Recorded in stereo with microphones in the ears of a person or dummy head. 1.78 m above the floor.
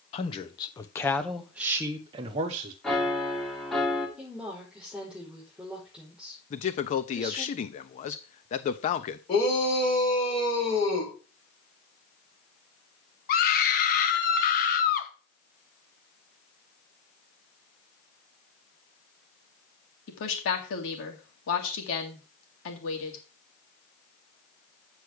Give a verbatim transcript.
Hundreds of cattle, sheep, and horses. King Mark assented with reluctance. The difficulty of shooting them was that the falcon He pushed back the lever, watched again, and waited.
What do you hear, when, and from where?
0.1 s a man speaking: 35° left (ahead or behind), 1.1 m; by 2.7 s 45° right (ahead or behind), 1.0 m
2.8 s a piano: centre (ahead or behind), 2.0 m
4.2 s a woman speaking: 5° right (ahead or behind), 6 m
6.5 s a man speaking: 35° left (ahead or behind), 0.7 m
9.3 s a shout: 30° left (ahead or behind), 5.5 m
13.3 s a scream: 55° left (ahead or behind), 1.9 m
20.1 s a woman speaking: 70° left (ahead or behind), 2 m